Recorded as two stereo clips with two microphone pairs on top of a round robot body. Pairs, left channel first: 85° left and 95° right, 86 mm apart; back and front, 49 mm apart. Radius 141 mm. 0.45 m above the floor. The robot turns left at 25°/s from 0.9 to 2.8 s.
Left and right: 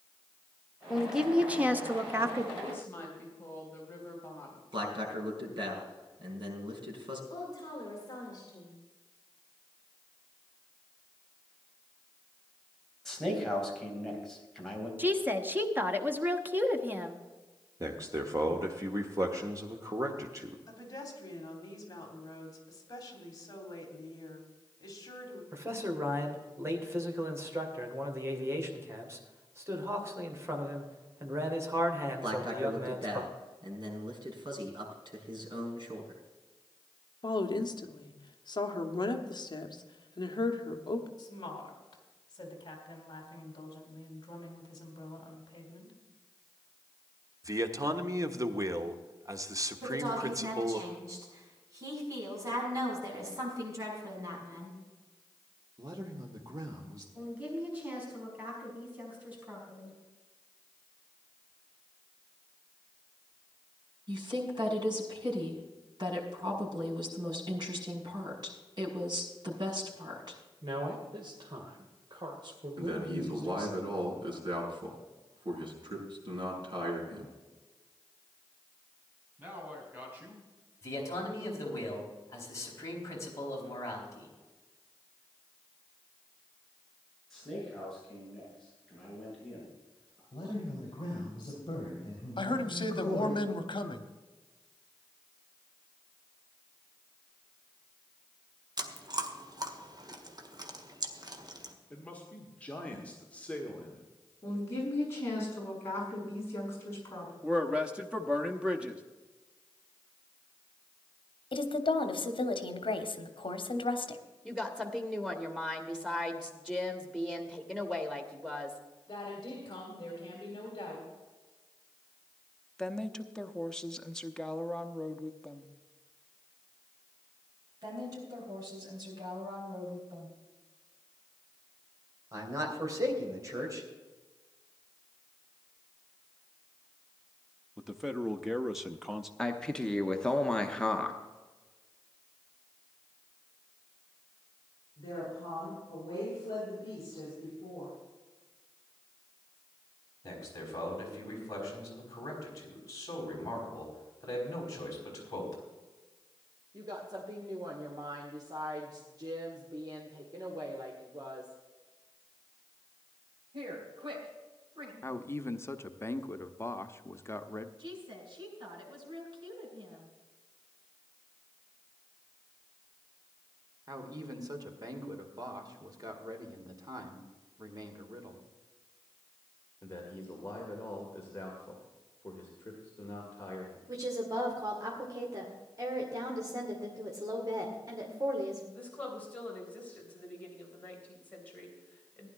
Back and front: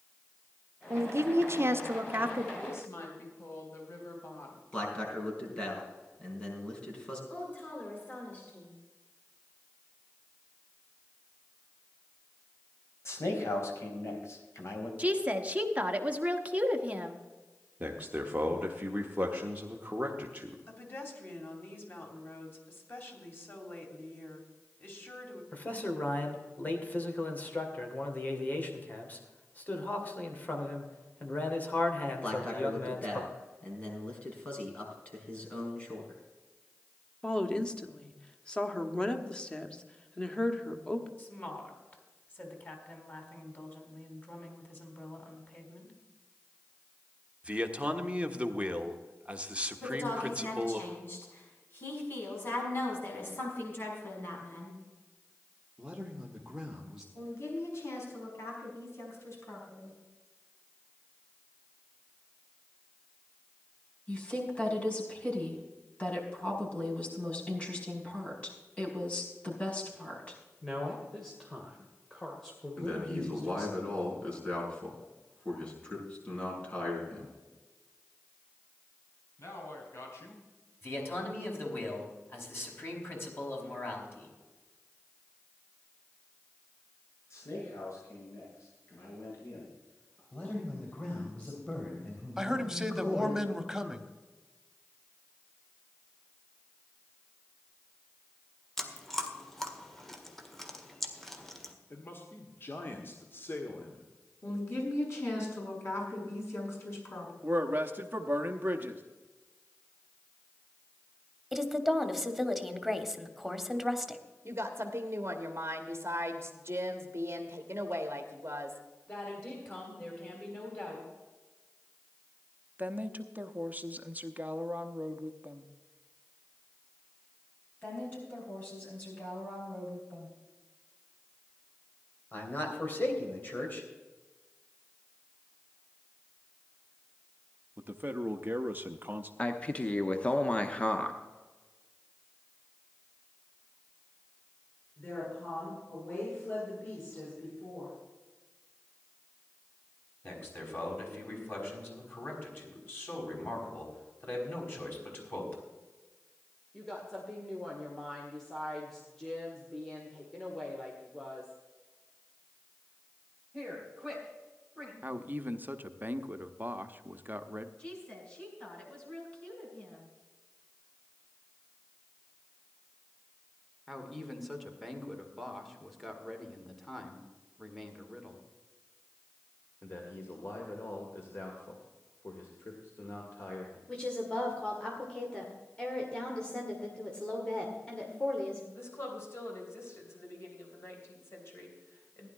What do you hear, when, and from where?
0.9 s a woman speaking: 15° right, 1.2 m; by 2.5 s 55° right, 1.2 m
2.6 s a woman speaking: 160° left, 3 m; by 4.6 s 155° left, 3 m
4.7 s a man speaking: 115° right, 5 m
7.3 s a woman speaking: 130° left, 3 m
13.1 s a man speaking: 175° left, 4 m
15.0 s a woman speaking: 65° right, 1.6 m
17.8 s a man speaking: 60° right, 1.2 m
20.7 s a woman speaking: 135° left, 3 m
25.5 s a man speaking: 135° right, 3 m
32.2 s a man speaking: 120° right, 5 m
37.2 s a woman speaking: 120° left, 1.4 m
41.2 s a woman speaking: 130° left, 3 m
47.4 s a man speaking: 70° right, 1.4 m
49.8 s a woman speaking: 140° right, 6 m
55.8 s a man speaking: 85° right, 1.7 m
57.1 s a woman speaking: 160° right, 4.5 m
64.1 s a woman speaking: 120° right, 5 m
70.6 s a man speaking: 100° right, 2 m
72.8 s a man speaking: 115° right, 5.5 m
79.4 s a man speaking: 160° right, 4 m
80.8 s a man speaking: 145° left, 4 m
87.3 s a man speaking: 175° left, 7 m
90.3 s a man speaking: 125° left, 3.5 m
92.4 s a man speaking: 90° left, 1.5 m
98.8 s chewing: 100° right, 1.8 m
101.9 s a man speaking: 170° left, 1.8 m
104.4 s a woman speaking: 150° left, 6.5 m
107.4 s a man speaking: 45° right, 1.2 m
111.5 s a woman speaking: 95° left, 1.5 m
114.5 s a woman speaking: 30° right, 1.6 m
119.1 s a woman speaking: 130° left, 3 m
122.8 s a woman speaking: 20° right, 1.1 m
127.8 s a woman speaking: 125° right, 5 m
132.3 s a man speaking: 135° right, 3.5 m
137.8 s a man speaking: 35° right, 0.8 m
139.4 s a man speaking: 175° right, 1.1 m
145.0 s a woman speaking: 140° left, 7.5 m
150.2 s a man speaking: 140° left, 5 m
156.7 s a woman speaking: 105° right, 2 m
163.5 s a man speaking: 105° right, 3 m
165.0 s a man speaking: 30° left, 1.0 m
167.8 s a woman speaking: 115° right, 5 m
173.9 s a man speaking: 95° right, 2.5 m
179.8 s a man speaking: 155° left, 2 m
183.9 s a woman speaking: 120° right, 2.5 m
188.8 s a woman speaking: 165° left, 3.5 m